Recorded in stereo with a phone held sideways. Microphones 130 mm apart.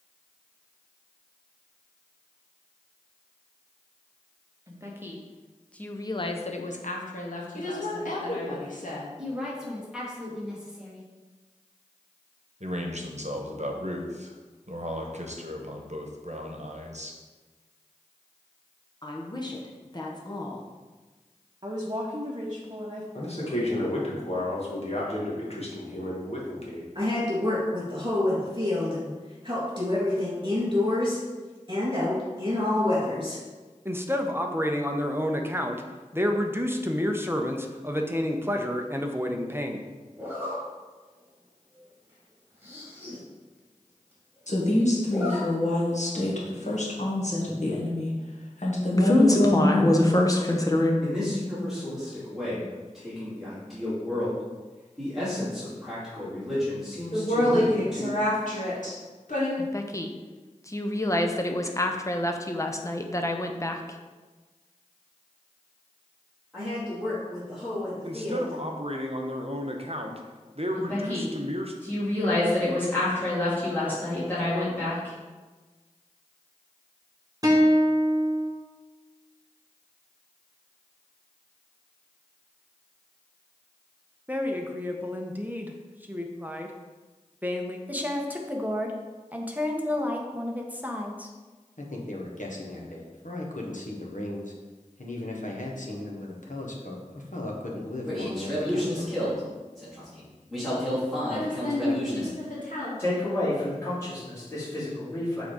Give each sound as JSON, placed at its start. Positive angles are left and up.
{"t": 4.7, "sound": "a woman speaking", "side_deg": -25, "distance_m": 1.2}
{"t": 7.5, "sound": "a woman speaking", "side_deg": 85, "distance_m": 1.8}
{"t": 9.2, "sound": "a woman speaking", "side_deg": -5, "distance_m": 1.7}
{"t": 12.6, "sound": "a man speaking", "side_deg": -60, "distance_m": 0.9}
{"t": 19.0, "sound": "a woman speaking", "side_deg": 35, "distance_m": 0.8}
{"t": 21.6, "sound": "a woman speaking", "side_deg": -35, "distance_m": 0.7}
{"t": 23.1, "sound": "a man speaking", "side_deg": 55, "distance_m": 1.5}
{"t": 26.9, "sound": "a woman speaking", "side_deg": -35, "distance_m": 2.5}
{"t": 33.9, "sound": "a man speaking", "side_deg": -20, "distance_m": 0.6}
{"t": 40.2, "sound": "a zipper", "side_deg": -15, "distance_m": 2.5}
{"t": 44.5, "sound": "a woman speaking", "side_deg": 65, "distance_m": 1.5}
{"t": 48.9, "sound": "a woman speaking", "side_deg": 25, "distance_m": 0.9}
{"t": 51.0, "sound": "a man speaking", "side_deg": 0, "distance_m": 2.5}
{"t": 57.1, "sound": "a woman speaking", "side_deg": 80, "distance_m": 1.9}
{"t": 59.6, "sound": "a woman speaking", "side_deg": 25, "distance_m": 0.6}
{"t": 66.5, "sound": "a woman speaking", "side_deg": 0, "distance_m": 2.5}
{"t": 68.0, "sound": "a man speaking", "side_deg": -50, "distance_m": 0.8}
{"t": 70.7, "sound": "a woman speaking", "side_deg": 15, "distance_m": 2.5}
{"t": 77.4, "sound": "a guitar", "side_deg": -30, "distance_m": 0.9}
{"t": 84.3, "sound": "a woman speaking", "side_deg": -15, "distance_m": 0.5}
{"t": 87.9, "sound": "a woman speaking", "side_deg": -10, "distance_m": 0.8}
{"t": 91.8, "sound": "a man speaking", "side_deg": 80, "distance_m": 1.1}
{"t": 98.1, "sound": "a man speaking", "side_deg": 0, "distance_m": 3.0}
{"t": 101.3, "sound": "a woman speaking", "side_deg": 85, "distance_m": 1.9}
{"t": 103.0, "sound": "a man speaking", "side_deg": 20, "distance_m": 3.0}